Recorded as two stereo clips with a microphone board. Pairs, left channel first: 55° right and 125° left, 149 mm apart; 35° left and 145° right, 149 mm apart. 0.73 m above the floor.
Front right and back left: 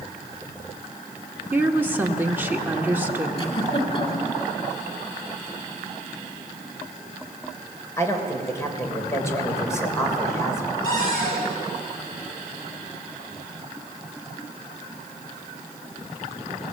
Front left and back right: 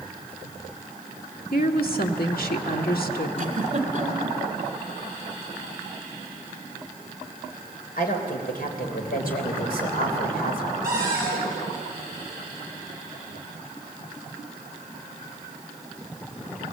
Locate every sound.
1.5 s a woman speaking: 50° left, 1.6 m
3.4 s a giggle: 105° right, 2.5 m
8.0 s a woman speaking: 15° left, 3.5 m
10.8 s a cupboard door: 75° right, 9.5 m